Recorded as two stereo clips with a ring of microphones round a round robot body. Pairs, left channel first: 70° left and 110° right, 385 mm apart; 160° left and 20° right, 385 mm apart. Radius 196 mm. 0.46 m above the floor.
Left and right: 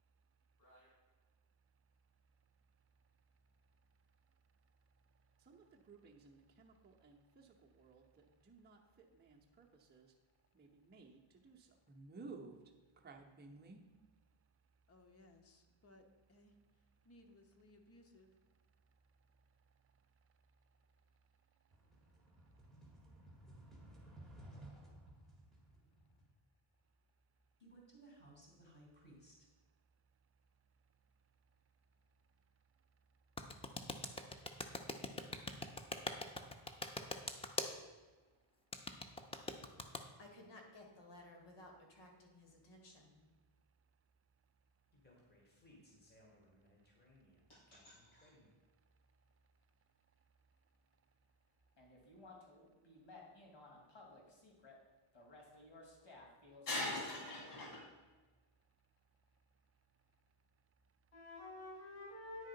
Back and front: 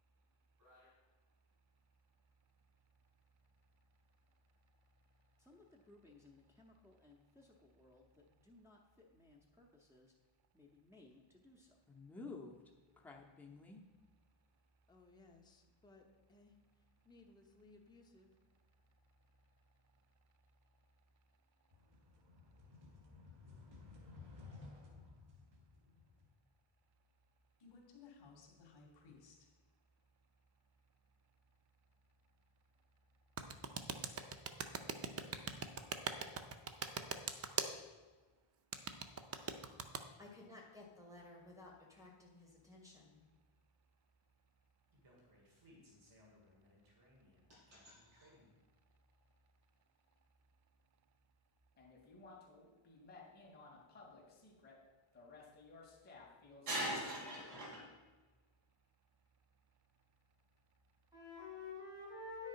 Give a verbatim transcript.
right? Some of the groupings in the chemical and physical world that do not fit man's purposes may be made to do so. Removed, cried Bingley. Oh yes, but uh, needlessly abusive. He went to the house of the high priest. I could not get the letter without attracting his attention. You built great fleets and sailed over the Mediterranean, trading. And if you want to be let in on a public secret, the rest of your staff feels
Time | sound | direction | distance
0.6 | a man speaking | 25° left | 4.5 m
5.4 | a man speaking | 95° right | 0.8 m
11.9 | a woman speaking | 120° right | 0.8 m
14.9 | a woman speaking | 85° left | 0.9 m
21.7 | a rattle | 20° right | 1.7 m
27.6 | a woman speaking | 135° left | 2.5 m
33.4 | a clap | straight ahead | 0.6 m
40.2 | a woman speaking | 60° left | 2 m
44.9 | a man speaking | 5° left | 2.0 m
47.5 | a dropped coin | 30° left | 5 m
51.8 | a man speaking | 90° left | 3 m
56.7 | breaking glass | 25° left | 2.0 m
61.1 | a flute | 60° left | 3 m